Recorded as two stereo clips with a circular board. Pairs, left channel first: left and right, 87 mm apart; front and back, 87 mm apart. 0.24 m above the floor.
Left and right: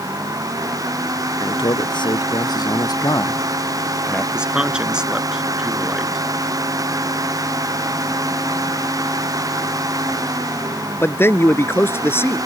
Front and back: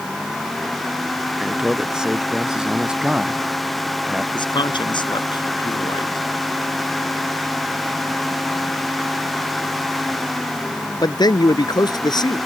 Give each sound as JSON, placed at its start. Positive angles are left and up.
{"t": 1.4, "sound": "a man speaking", "azimuth_deg": 95}
{"t": 4.3, "sound": "a man speaking", "azimuth_deg": -10}
{"t": 11.0, "sound": "a man speaking", "azimuth_deg": 30}